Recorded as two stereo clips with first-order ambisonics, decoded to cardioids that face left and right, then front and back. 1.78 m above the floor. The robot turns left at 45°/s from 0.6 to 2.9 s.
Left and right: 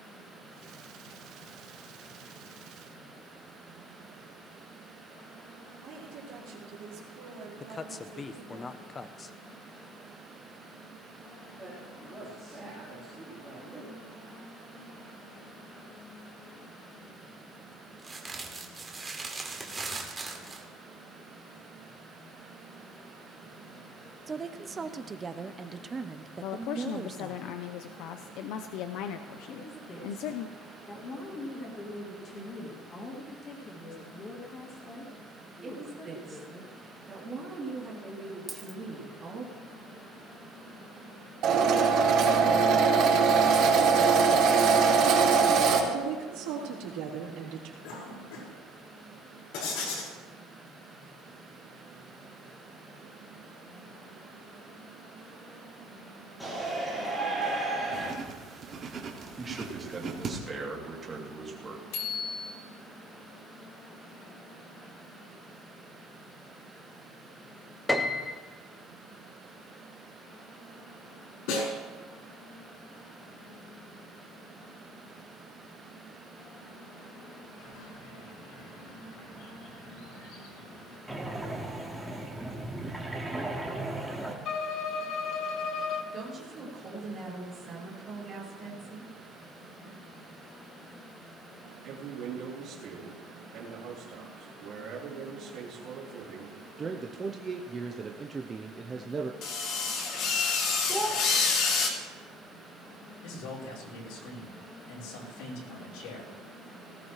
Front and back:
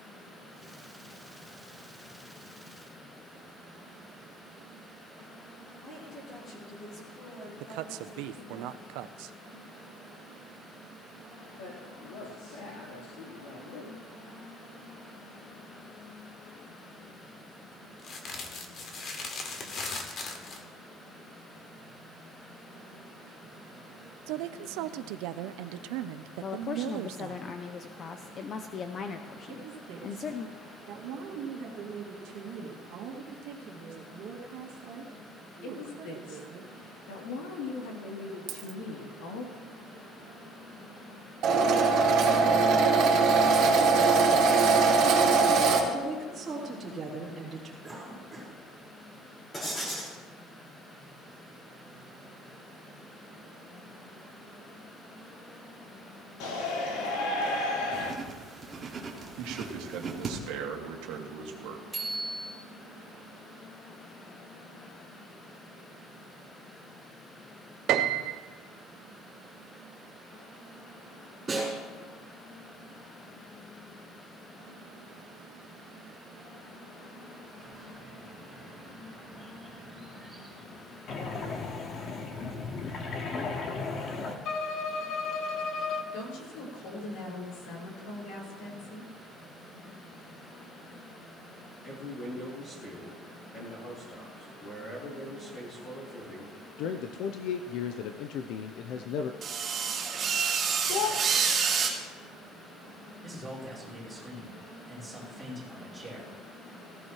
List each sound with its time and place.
5.8 s a woman speaking: 60° right, 4.5 m
7.6 s a man speaking: 160° left, 0.7 m
11.6 s a man speaking: 10° right, 3.5 m
18.0 s a crack: 25° right, 1.6 m
24.3 s a woman speaking: 165° right, 0.6 m
26.4 s a woman speaking: 65° left, 0.6 m
29.5 s a woman speaking: 150° left, 2 m
35.6 s a woman speaking: 20° right, 3 m
38.5 s a dropped coin: 175° right, 1.4 m
41.4 s a drill: 135° right, 4 m
45.9 s a woman speaking: 105° right, 4 m
47.8 s a cough: 100° left, 4.5 m
49.5 s writing: 75° left, 5 m
56.4 s a shout: 5° left, 4.5 m
57.9 s writing: 130° right, 1.5 m
59.4 s a man speaking: 165° right, 2 m
61.9 s a bicycle bell: 95° left, 3 m
67.9 s a piano: 165° left, 0.7 m
71.5 s a snare drum: 105° left, 5 m
77.6 s a bird: 95° left, 4.5 m
81.1 s breathing: 5° right, 1.4 m
84.5 s a violin: 45° left, 1.1 m
86.1 s a woman speaking: 15° right, 6 m
91.8 s a man speaking: 55° right, 2.5 m
96.8 s a man speaking: 20° right, 0.6 m
99.4 s a drill: 125° left, 3 m
100.9 s a child speaking: straight ahead, 0.7 m
103.2 s a man speaking: 90° left, 5 m